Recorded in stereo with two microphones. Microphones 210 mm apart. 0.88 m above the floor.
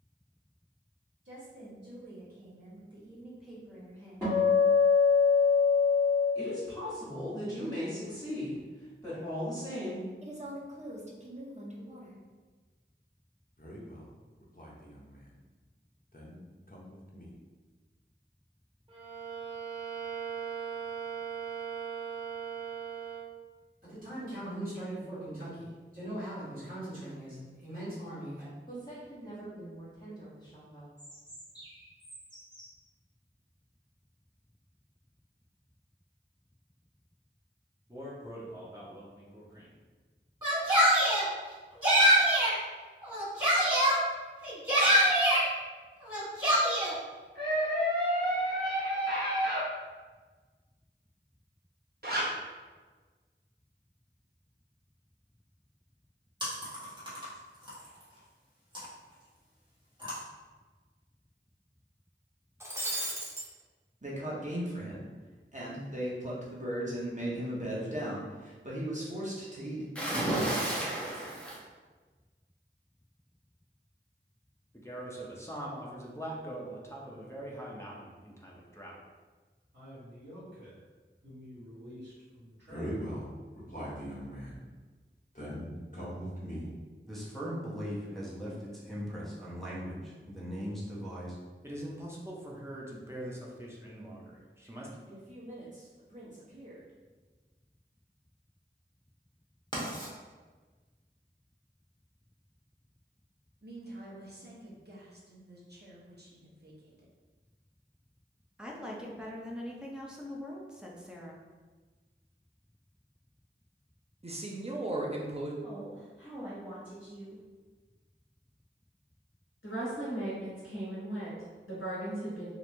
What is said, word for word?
Just then Julia came in with the evening paper in her hand. It is possible that you may succeed, but all the same. It is all enclosed and can move underwater. Very well, replied the young man. Then come with me. At the time Calhoun started Fort Kentucky, General Halleck was concentrating his immense army at... Cosette had never been more tender with Champel. Board protocol about welcoming Gorgrand. We'll kill you! Get out here! We'll kill you! Get out here! We'll kill you! They caught game for him, and they plucked the birds and made him a bed of down, but he was forced to eat. The Garros of Assam offers a black goat on the top of a very high mountain in time of drought. I am the yokel whom you released from the trap. Very well, replied the young man. Then come with me. This firm belief has left its impress on language, the names devised. It is impossible for her to bear the suffocation any longer. She must... In a few minutes, the prince appeared. Meantime, I sank aghast into the chair which she had vacated. I'd like it better than anything else in the world, said Sarah. The signor imposed... Oh, how I wanted you. The wrestling magnates came and went. The bargains had been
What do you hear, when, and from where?
1.2 s a woman speaking: 65° right (ahead or behind), 1.4 m; by 4.3 s 20° left (ahead or behind), 1.3 m
4.2 s a guitar: 10° left (ahead or behind), 1.8 m
6.3 s a woman speaking: 20° left (ahead or behind), 1.8 m
10.2 s a woman speaking: 35° right (ahead or behind), 0.6 m
13.6 s a man speaking: 45° left (ahead or behind), 0.6 m
18.9 s a violin: 25° right (ahead or behind), 0.8 m
23.8 s a man speaking: 45° right (ahead or behind), 1.8 m
28.7 s a woman speaking: 20° left (ahead or behind), 1.3 m
31.0 s a bird: 20° left (ahead or behind), 1.0 m
37.9 s a man speaking: 15° right (ahead or behind), 0.8 m
40.4 s a shout: 20° right (ahead or behind), 1.1 m
47.4 s a scream: 50° right (ahead or behind), 1.5 m
52.0 s a zipper: 50° right (ahead or behind), 0.7 m
56.4 s chewing: 20° right (ahead or behind), 1.1 m
62.6 s breaking glass: 10° right (ahead or behind), 0.5 m
64.0 s a man speaking: 35° right (ahead or behind), 0.8 m
70.0 s a splash: 5° left (ahead or behind), 0.7 m
74.7 s a man speaking: 15° left (ahead or behind), 0.6 m
79.7 s a man speaking: 55° right (ahead or behind), 1.9 m
82.7 s a man speaking: 40° left (ahead or behind), 1.4 m
87.1 s a man speaking: centre (ahead or behind), 0.8 m
91.6 s a man speaking: 10° right (ahead or behind), 0.5 m
95.1 s a woman speaking: 35° right (ahead or behind), 1.2 m
99.7 s writing: 20° left (ahead or behind), 0.9 m
103.6 s a woman speaking: 50° right (ahead or behind), 0.8 m
108.6 s a woman speaking: 5° right (ahead or behind), 0.5 m
114.2 s a man speaking: 30° right (ahead or behind), 0.5 m
115.6 s a woman speaking: 5° right (ahead or behind), 0.9 m
119.6 s a woman speaking: 70° left (ahead or behind), 1.4 m